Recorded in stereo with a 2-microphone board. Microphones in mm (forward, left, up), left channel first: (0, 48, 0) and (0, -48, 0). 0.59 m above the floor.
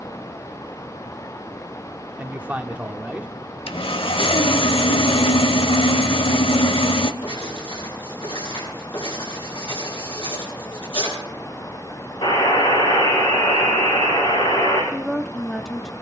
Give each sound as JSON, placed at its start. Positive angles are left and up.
{"t": 2.2, "sound": "a man speaking", "side_deg": -20, "distance_m": 1.0}
{"t": 3.7, "sound": "sawing", "side_deg": 75, "distance_m": 0.7}
{"t": 7.2, "sound": "writing", "side_deg": 80, "distance_m": 9.5}
{"t": 12.2, "sound": "a buzzer", "side_deg": 85, "distance_m": 10.0}
{"t": 14.9, "sound": "a woman speaking", "side_deg": 5, "distance_m": 0.7}